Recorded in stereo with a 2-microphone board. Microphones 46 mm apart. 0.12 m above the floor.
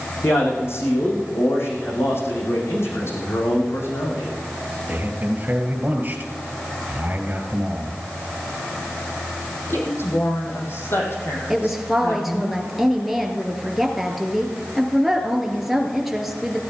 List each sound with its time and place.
0.2 s a man speaking: 65° left (ahead or behind), 5.5 m
4.9 s a man speaking: 40° right (ahead or behind), 2.5 m
9.7 s a woman speaking: 60° left (ahead or behind), 5 m
11.5 s a woman speaking: 5° right (ahead or behind), 2.5 m